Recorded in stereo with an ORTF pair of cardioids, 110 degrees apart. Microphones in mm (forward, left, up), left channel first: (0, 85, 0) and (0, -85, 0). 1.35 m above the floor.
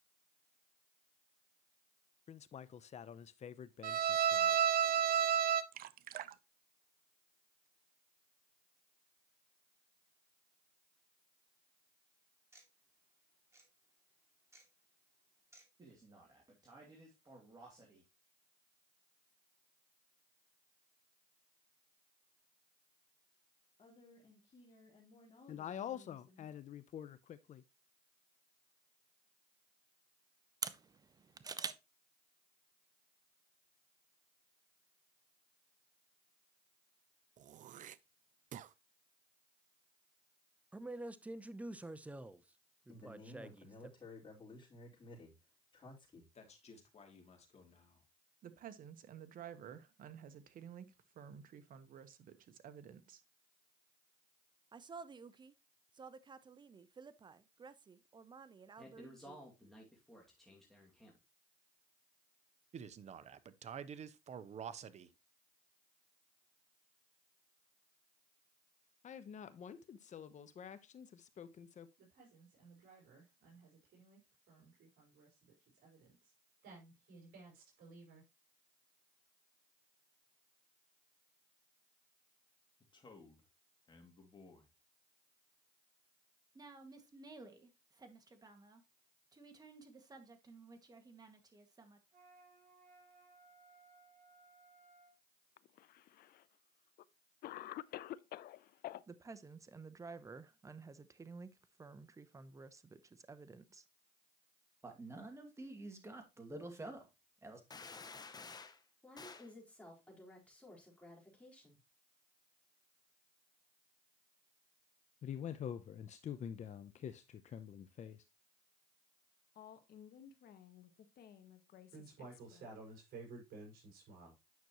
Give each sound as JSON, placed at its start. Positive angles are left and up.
{"t": 2.3, "sound": "a man speaking", "azimuth_deg": 40, "distance_m": 0.7}
{"t": 3.8, "sound": "a violin", "azimuth_deg": -60, "distance_m": 0.8}
{"t": 5.7, "sound": "dripping", "azimuth_deg": -65, "distance_m": 0.5}
{"t": 12.5, "sound": "ticking", "azimuth_deg": -15, "distance_m": 2.5}
{"t": 15.8, "sound": "a man speaking", "azimuth_deg": -25, "distance_m": 2.5}
{"t": 23.8, "sound": "a woman speaking", "azimuth_deg": 35, "distance_m": 2.5}
{"t": 25.5, "sound": "a man speaking", "azimuth_deg": 50, "distance_m": 0.5}
{"t": 30.6, "sound": "a camera shutter", "azimuth_deg": -20, "distance_m": 0.6}
{"t": 37.4, "sound": "throat clearing", "azimuth_deg": -50, "distance_m": 0.5}
{"t": 40.7, "sound": "a man speaking", "azimuth_deg": -10, "distance_m": 0.7}
{"t": 42.9, "sound": "a man speaking", "azimuth_deg": 30, "distance_m": 4.5}
{"t": 46.4, "sound": "a man speaking", "azimuth_deg": 40, "distance_m": 3.0}
{"t": 48.4, "sound": "a woman speaking", "azimuth_deg": -55, "distance_m": 1.2}
{"t": 54.7, "sound": "a woman speaking", "azimuth_deg": -25, "distance_m": 0.7}
{"t": 58.8, "sound": "a man speaking", "azimuth_deg": 0, "distance_m": 2.5}
{"t": 62.7, "sound": "a man speaking", "azimuth_deg": -45, "distance_m": 0.9}
{"t": 69.0, "sound": "a woman speaking", "azimuth_deg": 45, "distance_m": 1.0}
{"t": 72.0, "sound": "a woman speaking", "azimuth_deg": -65, "distance_m": 4.5}
{"t": 76.6, "sound": "a woman speaking", "azimuth_deg": -70, "distance_m": 5.5}
{"t": 82.8, "sound": "a man speaking", "azimuth_deg": 25, "distance_m": 2.5}
{"t": 86.5, "sound": "a woman speaking", "azimuth_deg": -20, "distance_m": 2.0}
{"t": 92.1, "sound": "a flute", "azimuth_deg": -50, "distance_m": 4.5}
{"t": 95.6, "sound": "a cough", "azimuth_deg": 65, "distance_m": 0.6}
{"t": 99.1, "sound": "a woman speaking", "azimuth_deg": -20, "distance_m": 0.7}
{"t": 104.8, "sound": "a man speaking", "azimuth_deg": -15, "distance_m": 2.5}
{"t": 107.7, "sound": "a gunshot", "azimuth_deg": 25, "distance_m": 0.8}
{"t": 109.0, "sound": "a woman speaking", "azimuth_deg": 10, "distance_m": 4.0}
{"t": 115.2, "sound": "a man speaking", "azimuth_deg": 45, "distance_m": 0.6}
{"t": 119.5, "sound": "a woman speaking", "azimuth_deg": 65, "distance_m": 1.5}
{"t": 121.9, "sound": "a man speaking", "azimuth_deg": -60, "distance_m": 5.5}